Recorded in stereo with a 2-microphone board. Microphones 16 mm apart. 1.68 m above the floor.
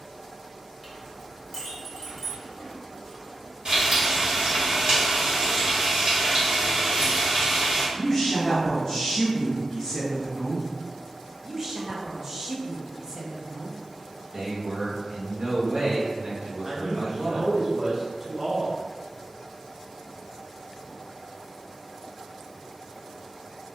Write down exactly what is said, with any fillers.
You shut up or I'll shoot you, he said at the moon. You shut up or I'll shoot you, he said at the moon. They were in no way connected with her. What always was to all.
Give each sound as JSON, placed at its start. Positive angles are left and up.
{"t": 0.8, "sound": "a clink", "side_deg": 15, "distance_m": 1.0}
{"t": 3.6, "sound": "frying", "side_deg": -50, "distance_m": 0.9}
{"t": 8.0, "sound": "a woman speaking", "side_deg": 15, "distance_m": 0.6}
{"t": 11.4, "sound": "a woman speaking", "side_deg": -30, "distance_m": 0.5}
{"t": 14.3, "sound": "a man speaking", "side_deg": -70, "distance_m": 0.9}
{"t": 16.6, "sound": "a man speaking", "side_deg": -20, "distance_m": 0.8}